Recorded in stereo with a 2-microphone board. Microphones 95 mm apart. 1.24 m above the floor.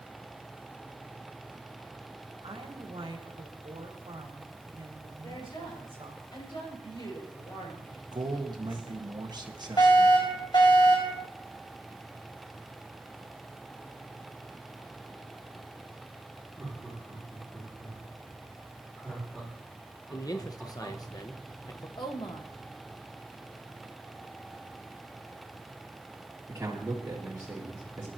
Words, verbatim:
I would like a gold farm. There's that. And done you. Gold might be more successful. In the interest of science, then. Oh my. The Count looked at him and said, as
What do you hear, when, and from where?
2.4 s a woman speaking: 65° right (ahead or behind), 2.5 m
5.2 s a woman speaking: 55° left (ahead or behind), 6.5 m
8.1 s a man speaking: 50° right (ahead or behind), 1.6 m
9.8 s a fire alarm: 50° left (ahead or behind), 5.5 m
16.6 s laughter: 10° left (ahead or behind), 8.5 m
20.1 s a man speaking: 40° left (ahead or behind), 0.9 m
22.0 s a woman speaking: 55° left (ahead or behind), 1.6 m
26.5 s a man speaking: 20° right (ahead or behind), 2.5 m